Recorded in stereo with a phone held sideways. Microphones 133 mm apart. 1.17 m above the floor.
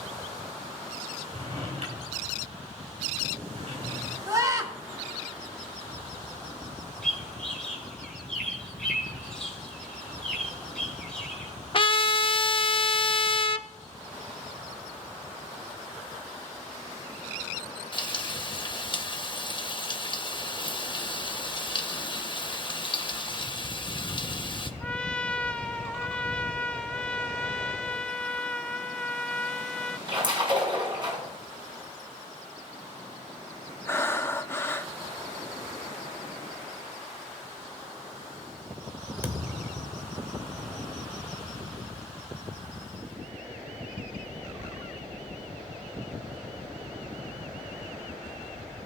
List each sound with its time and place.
1.3 s a drawer: 55° right (ahead or behind), 3.5 m
4.3 s a scream: 25° right (ahead or behind), 2.0 m
7.0 s a bird: 5° left (ahead or behind), 4 m
11.7 s a trumpet: 40° left (ahead or behind), 0.6 m
17.9 s frying: 35° left (ahead or behind), 0.9 m
24.8 s a trumpet: 10° left (ahead or behind), 0.5 m
30.1 s a splash: 35° right (ahead or behind), 4.5 m
33.9 s breathing: 20° left (ahead or behind), 0.7 m
39.2 s a thud: 15° right (ahead or behind), 0.9 m